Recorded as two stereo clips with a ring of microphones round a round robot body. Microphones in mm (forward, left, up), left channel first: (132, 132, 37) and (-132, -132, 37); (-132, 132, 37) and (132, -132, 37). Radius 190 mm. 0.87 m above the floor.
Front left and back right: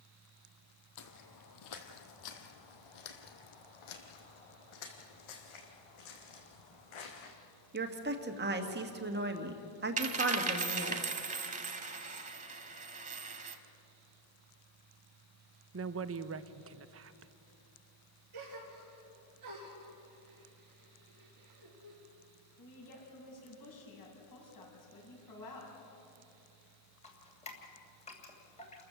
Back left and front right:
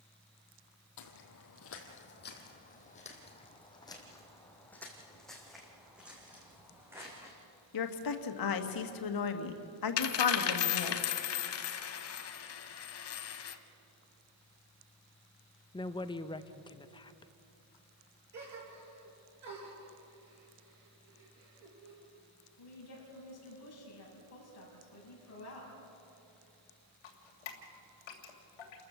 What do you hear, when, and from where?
1.0 s footsteps: 90° left, 1.9 m; by 7.3 s 35° left, 4 m
7.7 s a woman speaking: 165° left, 1.5 m
10.0 s a dropped coin: 165° left, 0.8 m
15.7 s a woman speaking: 155° right, 0.7 m
18.3 s a gasp: 95° right, 4.5 m
22.6 s a woman speaking: 85° left, 7 m
27.0 s dripping: 120° left, 3 m